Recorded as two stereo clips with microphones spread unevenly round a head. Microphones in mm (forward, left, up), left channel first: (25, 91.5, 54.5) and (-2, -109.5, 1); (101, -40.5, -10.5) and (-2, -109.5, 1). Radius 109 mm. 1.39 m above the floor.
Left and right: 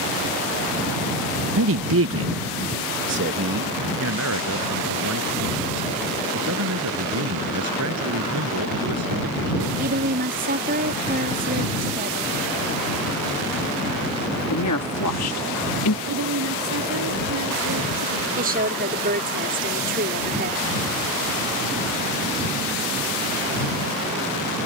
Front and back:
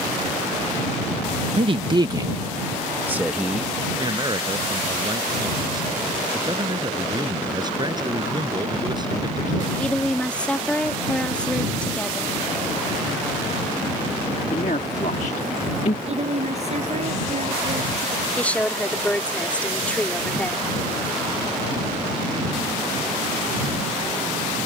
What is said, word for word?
"Pretty digging," said he. In America, on July twentieth, the government of the Union has gradually dwindled to a state of decay. Either we must separate or else live together. The air flushed. And either we must separate or else live. He showed her the bird's nest in the tree overhead.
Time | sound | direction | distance
1.6 | a man speaking | 100° right | ?
4.0 | a man speaking | 90° right | ?
9.8 | a woman speaking | 50° right | ?
14.5 | a woman speaking | 95° left | ?
16.1 | a woman speaking | 120° right | ?
18.4 | a woman speaking | 45° right | ?